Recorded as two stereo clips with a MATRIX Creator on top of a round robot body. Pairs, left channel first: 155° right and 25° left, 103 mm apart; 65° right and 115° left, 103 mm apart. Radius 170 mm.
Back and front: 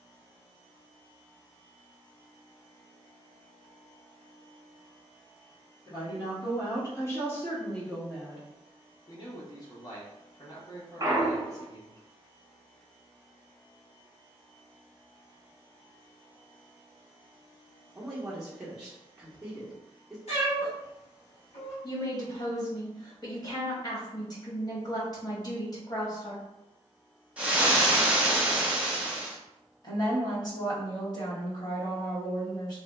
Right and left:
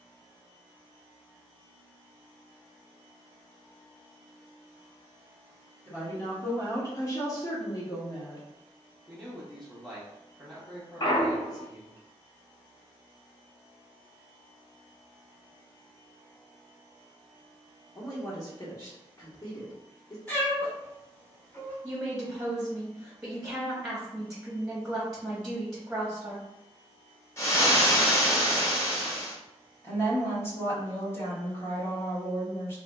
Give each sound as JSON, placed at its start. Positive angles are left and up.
{"t": 5.9, "sound": "a woman speaking", "azimuth_deg": -135, "distance_m": 1.8}
{"t": 9.1, "sound": "a man speaking", "azimuth_deg": -155, "distance_m": 1.1}
{"t": 11.0, "sound": "a clunk", "azimuth_deg": -30, "distance_m": 0.7}
{"t": 17.9, "sound": "a man speaking", "azimuth_deg": -65, "distance_m": 1.5}
{"t": 20.3, "sound": "a cat meowing", "azimuth_deg": -145, "distance_m": 1.4}
{"t": 21.8, "sound": "a woman speaking", "azimuth_deg": -165, "distance_m": 1.6}
{"t": 27.4, "sound": "frying", "azimuth_deg": -45, "distance_m": 1.3}
{"t": 29.8, "sound": "a woman speaking", "azimuth_deg": -125, "distance_m": 1.9}